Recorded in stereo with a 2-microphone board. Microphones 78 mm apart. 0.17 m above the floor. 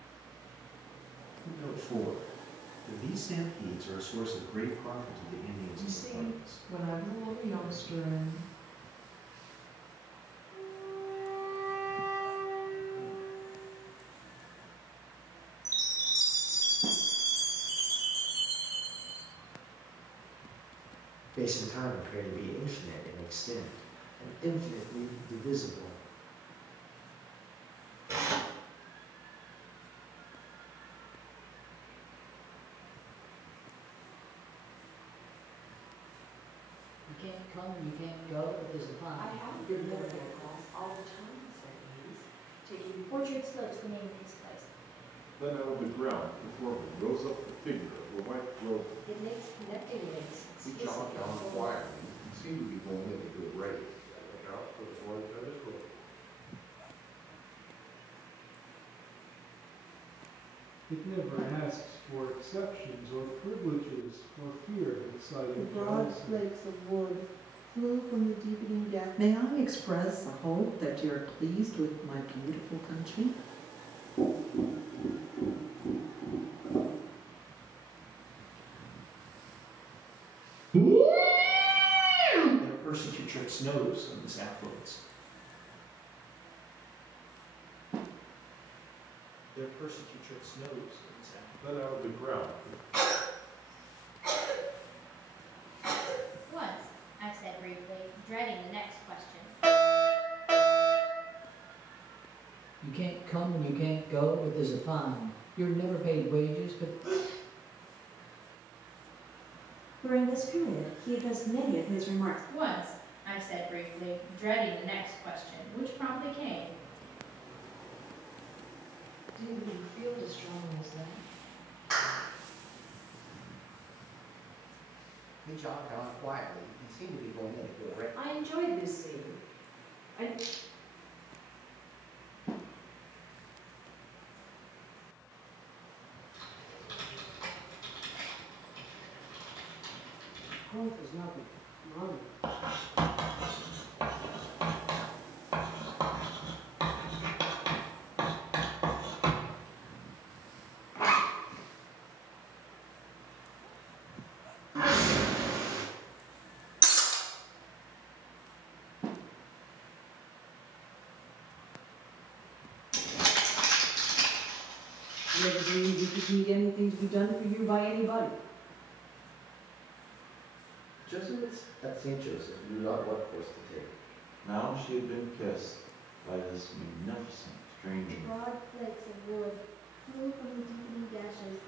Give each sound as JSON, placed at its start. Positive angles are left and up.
{"t": 1.4, "sound": "a man speaking", "side_deg": -5, "distance_m": 1.8}
{"t": 5.8, "sound": "a woman speaking", "side_deg": -30, "distance_m": 1.3}
{"t": 10.5, "sound": "a flute", "side_deg": -35, "distance_m": 0.5}
{"t": 15.7, "sound": "a chime", "side_deg": 45, "distance_m": 0.5}
{"t": 21.4, "sound": "a man speaking", "side_deg": 10, "distance_m": 1.1}
{"t": 28.1, "sound": "tearing paper", "side_deg": -35, "distance_m": 0.7}
{"t": 37.1, "sound": "a man speaking", "side_deg": -20, "distance_m": 1.2}
{"t": 39.2, "sound": "a woman speaking", "side_deg": 10, "distance_m": 1.6}
{"t": 43.1, "sound": "a woman speaking", "side_deg": 50, "distance_m": 1.5}
{"t": 45.4, "sound": "a man speaking", "side_deg": -5, "distance_m": 1.1}
{"t": 49.1, "sound": "a man speaking", "side_deg": 30, "distance_m": 1.2}
{"t": 50.6, "sound": "a man speaking", "side_deg": 15, "distance_m": 1.1}
{"t": 54.1, "sound": "a man speaking", "side_deg": 35, "distance_m": 1.8}
{"t": 60.9, "sound": "a man speaking", "side_deg": -20, "distance_m": 1.3}
{"t": 65.6, "sound": "a woman speaking", "side_deg": -40, "distance_m": 1.8}
{"t": 69.2, "sound": "a woman speaking", "side_deg": -10, "distance_m": 1.0}
{"t": 74.2, "sound": "tapping", "side_deg": 65, "distance_m": 1.4}
{"t": 80.7, "sound": "a scream", "side_deg": -25, "distance_m": 1.1}
{"t": 82.6, "sound": "a man speaking", "side_deg": 35, "distance_m": 2.0}
{"t": 89.5, "sound": "a man speaking", "side_deg": -45, "distance_m": 1.6}
{"t": 91.6, "sound": "a man speaking", "side_deg": -20, "distance_m": 1.0}
{"t": 92.9, "sound": "a cough", "side_deg": 10, "distance_m": 1.7}
{"t": 96.5, "sound": "a woman speaking", "side_deg": -10, "distance_m": 1.6}
{"t": 99.6, "sound": "a fire alarm", "side_deg": -15, "distance_m": 2.0}
{"t": 102.8, "sound": "a man speaking", "side_deg": 10, "distance_m": 1.8}
{"t": 107.0, "sound": "a sneeze", "side_deg": 0, "distance_m": 1.7}
{"t": 110.0, "sound": "a woman speaking", "side_deg": 20, "distance_m": 1.4}
{"t": 112.5, "sound": "a woman speaking", "side_deg": -20, "distance_m": 1.7}
{"t": 119.4, "sound": "a woman speaking", "side_deg": -20, "distance_m": 1.2}
{"t": 121.9, "sound": "a clap", "side_deg": 5, "distance_m": 1.4}
{"t": 125.5, "sound": "a man speaking", "side_deg": -5, "distance_m": 1.3}
{"t": 128.2, "sound": "a woman speaking", "side_deg": -40, "distance_m": 1.2}
{"t": 130.4, "sound": "a crack", "side_deg": -55, "distance_m": 0.7}
{"t": 136.3, "sound": "typing on a keyboard", "side_deg": 55, "distance_m": 1.9}
{"t": 140.7, "sound": "a man speaking", "side_deg": 15, "distance_m": 1.1}
{"t": 142.4, "sound": "writing", "side_deg": -60, "distance_m": 0.7}
{"t": 150.9, "sound": "a zipper", "side_deg": 40, "distance_m": 0.9}
{"t": 154.8, "sound": "a whoosh", "side_deg": -50, "distance_m": 0.8}
{"t": 156.8, "sound": "breaking glass", "side_deg": 70, "distance_m": 0.7}
{"t": 162.9, "sound": "crumpling", "side_deg": 60, "distance_m": 1.4}
{"t": 165.3, "sound": "a woman speaking", "side_deg": 40, "distance_m": 1.5}
{"t": 171.0, "sound": "a man speaking", "side_deg": 25, "distance_m": 2.0}
{"t": 174.4, "sound": "a man speaking", "side_deg": 15, "distance_m": 1.4}
{"t": 178.1, "sound": "a woman speaking", "side_deg": 25, "distance_m": 1.3}